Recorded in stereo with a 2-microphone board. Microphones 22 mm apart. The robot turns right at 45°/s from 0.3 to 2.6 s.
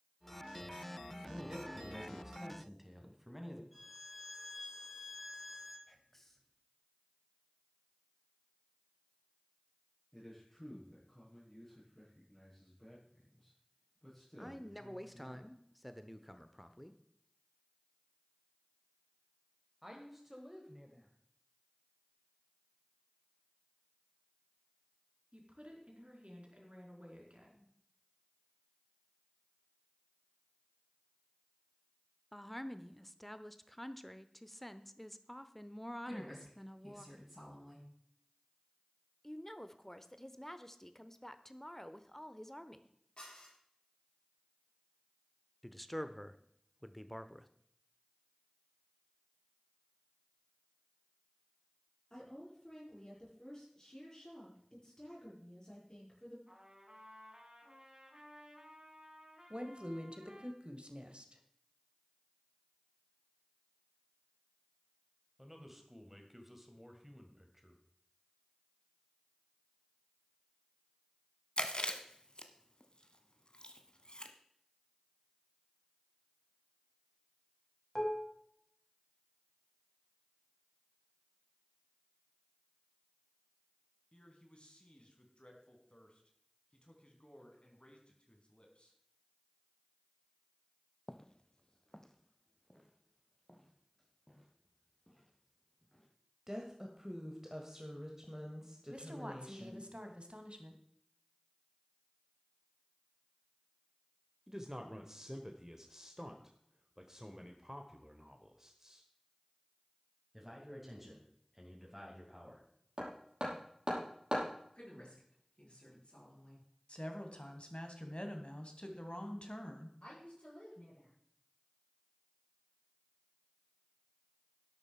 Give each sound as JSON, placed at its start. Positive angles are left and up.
{"t": 1.3, "sound": "a man speaking", "azimuth_deg": -65, "distance_m": 2.5}
{"t": 3.7, "sound": "a violin", "side_deg": 0, "distance_m": 7.5}
{"t": 5.9, "sound": "whispering", "side_deg": 15, "distance_m": 2.5}
{"t": 10.1, "sound": "a man speaking", "side_deg": 15, "distance_m": 7.5}
{"t": 14.4, "sound": "a man speaking", "side_deg": 0, "distance_m": 0.8}
{"t": 19.8, "sound": "a woman speaking", "side_deg": -5, "distance_m": 1.8}
{"t": 25.3, "sound": "a woman speaking", "side_deg": -65, "distance_m": 4.0}
{"t": 32.3, "sound": "a woman speaking", "side_deg": 10, "distance_m": 0.8}
{"t": 36.0, "sound": "a woman speaking", "side_deg": -5, "distance_m": 9.5}
{"t": 39.2, "sound": "a woman speaking", "side_deg": 20, "distance_m": 0.9}
{"t": 43.2, "sound": "dishes clattering", "side_deg": 50, "distance_m": 6.5}
{"t": 45.6, "sound": "a man speaking", "side_deg": 5, "distance_m": 0.8}
{"t": 52.1, "sound": "a woman speaking", "side_deg": 30, "distance_m": 8.0}
{"t": 56.5, "sound": "a trumpet", "side_deg": -35, "distance_m": 3.0}
{"t": 59.5, "sound": "a woman speaking", "side_deg": -55, "distance_m": 1.9}
{"t": 65.4, "sound": "a man speaking", "side_deg": -10, "distance_m": 2.0}
{"t": 71.6, "sound": "chewing", "side_deg": 45, "distance_m": 1.3}
{"t": 78.0, "sound": "dishes clattering", "side_deg": 30, "distance_m": 2.0}
{"t": 84.1, "sound": "a man speaking", "side_deg": 60, "distance_m": 3.5}
{"t": 91.1, "sound": "footsteps", "side_deg": 20, "distance_m": 0.7}
{"t": 96.5, "sound": "a woman speaking", "side_deg": -20, "distance_m": 1.7}
{"t": 98.9, "sound": "a woman speaking", "side_deg": -55, "distance_m": 2.0}
{"t": 104.5, "sound": "a man speaking", "side_deg": -20, "distance_m": 1.2}
{"t": 110.3, "sound": "a man speaking", "side_deg": 0, "distance_m": 3.0}
{"t": 113.0, "sound": "hammering", "side_deg": -45, "distance_m": 5.5}
{"t": 114.8, "sound": "a woman speaking", "side_deg": 55, "distance_m": 9.0}
{"t": 116.9, "sound": "a woman speaking", "side_deg": 65, "distance_m": 2.5}
{"t": 120.0, "sound": "a woman speaking", "side_deg": 55, "distance_m": 9.0}